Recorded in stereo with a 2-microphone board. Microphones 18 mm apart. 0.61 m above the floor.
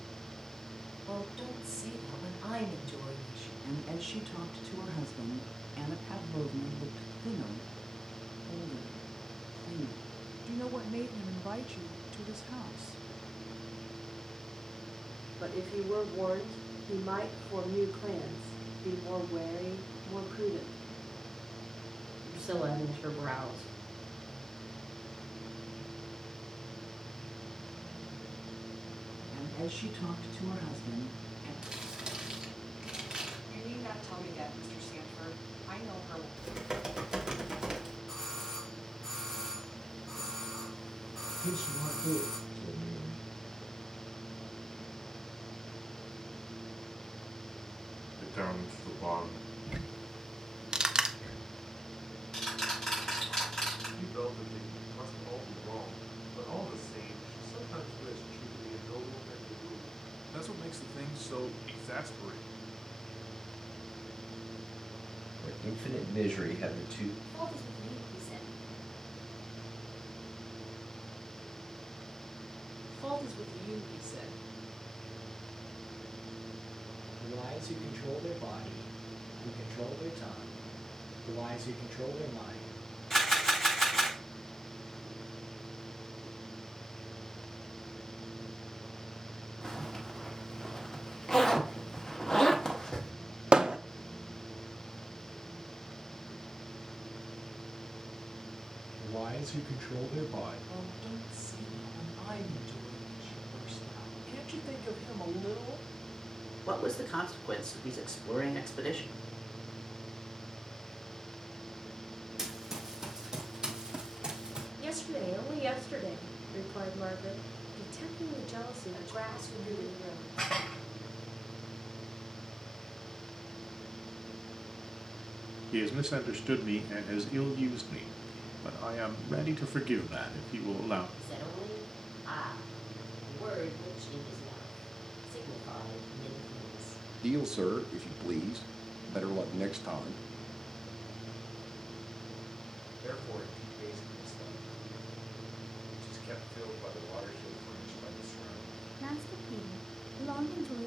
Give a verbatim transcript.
Well, don't see that when I'm enjoying it. And as she talked to her husband, Anna Pavlovna looked thinner, older, cleaner. Do you know what made him invite you to this house? But if he were warned, he might, for new clans, be more wary, more prudent. Drusilla knit her brows. And as she talked to her husband, you need not tell me that, Mister Sanford. I know her. Did she not do it? Get down to the bottom. He felt that they must all be wrong, but all the same, she sometimes wished she could be a noble and a ruler. That's what makes the thing so exasperating. Where infinite misery had the two. All this with me, he said. Fault is with you, he said. The wise who control their body, who control their tongue, the wise who control their mind. The wise who control their body. Oh, don't see when I'm enjoying it, she burst out. Can't you think of him a little? What was the consequence of these exploring expeditions? Yesterday, only yesterday, replied Margaret, detecting the jealousy of grass under the road. He has misunderstood me and has ill-used me, but I am ready to forgive that if he will allow me. He said only, ah, the word which in his mouth signified many things. Deal, sir, if you please. Better luck next time. Therefore, he gazed at the sun, which is kept filled by the watershed furnished by the surroundings. Master Peter, long enjoyed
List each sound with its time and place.
1.1 s a woman speaking: centre (ahead or behind), 2.5 m
3.6 s a woman speaking: 15° left (ahead or behind), 1.0 m
10.5 s a woman speaking: 25° right (ahead or behind), 0.6 m
15.4 s a woman speaking: 35° right (ahead or behind), 1.4 m
22.3 s a woman speaking: 45° right (ahead or behind), 1.5 m
29.3 s a woman speaking: 20° left (ahead or behind), 4.5 m
31.6 s crumpling: 40° right (ahead or behind), 1.5 m
33.5 s a woman speaking: 40° left (ahead or behind), 4.5 m
36.4 s typing on a keyboard: 30° right (ahead or behind), 1.2 m
38.1 s a doorbell: 25° left (ahead or behind), 2.0 m
41.4 s a man speaking: 60° left (ahead or behind), 2.5 m
48.2 s a man speaking: 45° left (ahead or behind), 4 m
49.7 s ticking: 30° right (ahead or behind), 0.6 m
51.2 s ticking: 30° left (ahead or behind), 4 m
54.0 s a man speaking: 55° left (ahead or behind), 4 m
60.3 s a man speaking: 10° left (ahead or behind), 0.9 m
65.4 s a man speaking: 60° left (ahead or behind), 2 m
67.2 s a woman speaking: 30° left (ahead or behind), 5 m
72.9 s a woman speaking: 50° right (ahead or behind), 1.7 m
77.2 s a man speaking: 30° left (ahead or behind), 4 m
83.1 s a camera shutter: 30° left (ahead or behind), 4.5 m
89.6 s a zipper: 35° left (ahead or behind), 1.3 m
93.5 s hammering: 55° right (ahead or behind), 0.7 m
99.0 s a man speaking: 50° left (ahead or behind), 4.5 m
100.7 s a woman speaking: 25° right (ahead or behind), 1.9 m
104.3 s a woman speaking: 10° left (ahead or behind), 1.8 m
106.7 s a man speaking: 50° left (ahead or behind), 1.7 m
112.4 s running footsteps: 20° right (ahead or behind), 1.9 m; by 114.7 s 60° right (ahead or behind), 1.3 m
114.8 s a woman speaking: 10° left (ahead or behind), 1.5 m
118.9 s a woman speaking: 35° left (ahead or behind), 4.5 m
120.4 s dishes clattering: 25° left (ahead or behind), 1.7 m
125.7 s a man speaking: 25° right (ahead or behind), 0.8 m
131.2 s a woman speaking: 25° left (ahead or behind), 4.5 m
137.2 s a man speaking: 25° right (ahead or behind), 0.7 m
143.0 s a man speaking: 30° left (ahead or behind), 2.5 m
149.0 s a woman speaking: 20° left (ahead or behind), 0.6 m